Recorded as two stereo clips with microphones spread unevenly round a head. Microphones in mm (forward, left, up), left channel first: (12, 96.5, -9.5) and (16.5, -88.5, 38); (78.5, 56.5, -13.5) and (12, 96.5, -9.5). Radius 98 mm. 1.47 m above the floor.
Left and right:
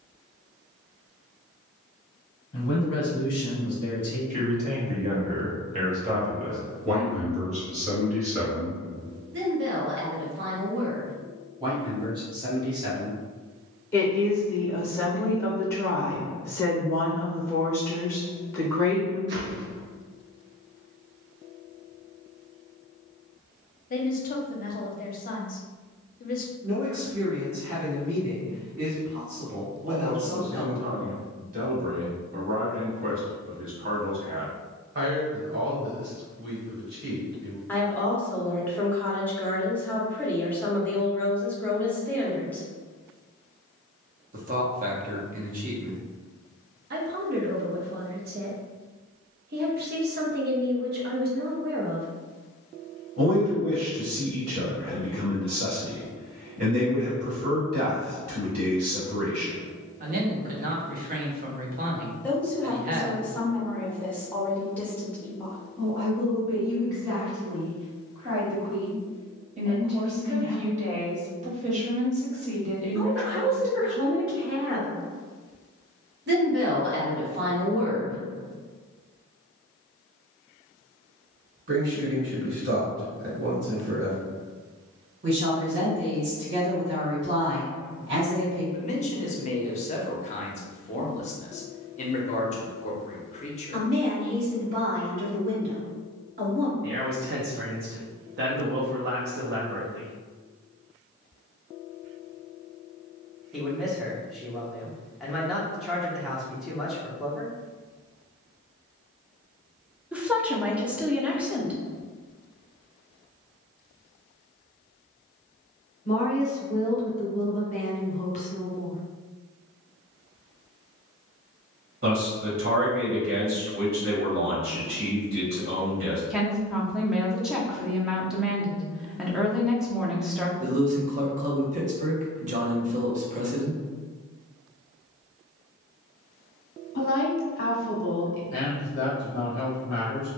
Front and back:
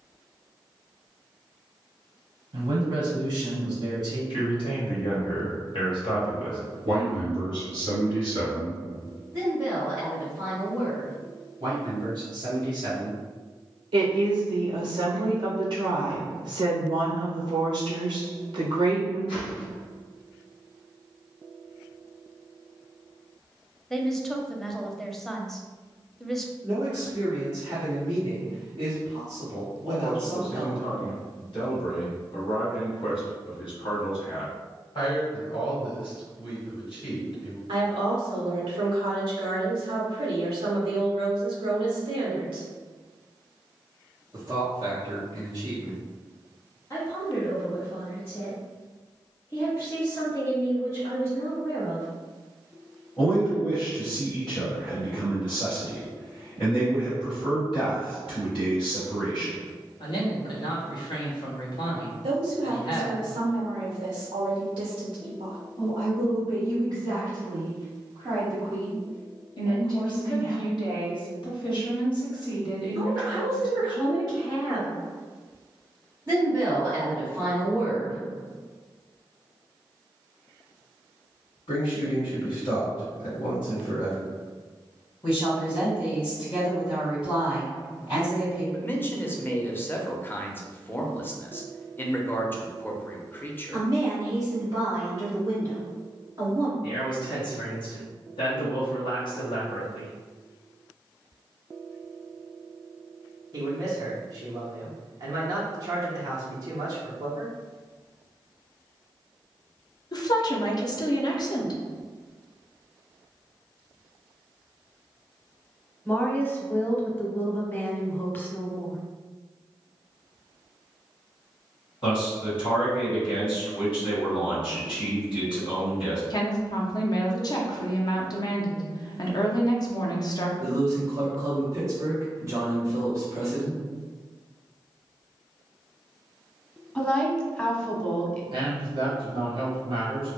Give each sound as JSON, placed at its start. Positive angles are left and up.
{"t": 2.5, "sound": "a man speaking", "azimuth_deg": 160, "distance_m": 1.0}
{"t": 4.3, "sound": "a man speaking", "azimuth_deg": -45, "distance_m": 0.9}
{"t": 6.8, "sound": "a man speaking", "azimuth_deg": -145, "distance_m": 1.0}
{"t": 9.3, "sound": "a woman speaking", "azimuth_deg": -125, "distance_m": 0.8}
{"t": 11.6, "sound": "a man speaking", "azimuth_deg": -155, "distance_m": 1.0}
{"t": 13.9, "sound": "a woman speaking", "azimuth_deg": 170, "distance_m": 0.8}
{"t": 19.3, "sound": "a whoosh", "azimuth_deg": -50, "distance_m": 0.7}
{"t": 23.9, "sound": "a woman speaking", "azimuth_deg": 55, "distance_m": 0.6}
{"t": 26.6, "sound": "a man speaking", "azimuth_deg": -135, "distance_m": 0.8}
{"t": 29.8, "sound": "a man speaking", "azimuth_deg": -45, "distance_m": 1.1}
{"t": 35.0, "sound": "a man speaking", "azimuth_deg": -55, "distance_m": 1.2}
{"t": 37.7, "sound": "a woman speaking", "azimuth_deg": 170, "distance_m": 0.6}
{"t": 44.3, "sound": "a man speaking", "azimuth_deg": -145, "distance_m": 0.6}
{"t": 46.9, "sound": "a woman speaking", "azimuth_deg": -95, "distance_m": 0.6}
{"t": 53.2, "sound": "a man speaking", "azimuth_deg": -85, "distance_m": 1.1}
{"t": 60.0, "sound": "a man speaking", "azimuth_deg": -60, "distance_m": 0.6}
{"t": 62.2, "sound": "a woman speaking", "azimuth_deg": 170, "distance_m": 0.7}
{"t": 65.8, "sound": "a woman speaking", "azimuth_deg": -140, "distance_m": 1.1}
{"t": 69.6, "sound": "a woman speaking", "azimuth_deg": -30, "distance_m": 0.9}
{"t": 73.0, "sound": "a woman speaking", "azimuth_deg": -160, "distance_m": 0.8}
{"t": 76.3, "sound": "a woman speaking", "azimuth_deg": -130, "distance_m": 1.0}
{"t": 81.7, "sound": "a man speaking", "azimuth_deg": -50, "distance_m": 1.2}
{"t": 85.2, "sound": "a woman speaking", "azimuth_deg": -65, "distance_m": 1.2}
{"t": 88.7, "sound": "a man speaking", "azimuth_deg": 30, "distance_m": 0.6}
{"t": 93.7, "sound": "a woman speaking", "azimuth_deg": -140, "distance_m": 1.1}
{"t": 96.8, "sound": "a man speaking", "azimuth_deg": -55, "distance_m": 0.5}
{"t": 103.5, "sound": "a man speaking", "azimuth_deg": -170, "distance_m": 0.7}
{"t": 110.1, "sound": "a woman speaking", "azimuth_deg": 0, "distance_m": 0.5}
{"t": 116.0, "sound": "a woman speaking", "azimuth_deg": 35, "distance_m": 0.8}
{"t": 122.0, "sound": "a man speaking", "azimuth_deg": -60, "distance_m": 1.3}
{"t": 126.3, "sound": "a woman speaking", "azimuth_deg": -10, "distance_m": 0.5}
{"t": 130.6, "sound": "a man speaking", "azimuth_deg": -145, "distance_m": 0.5}
{"t": 136.9, "sound": "a woman speaking", "azimuth_deg": 45, "distance_m": 0.7}
{"t": 138.5, "sound": "a man speaking", "azimuth_deg": 155, "distance_m": 0.9}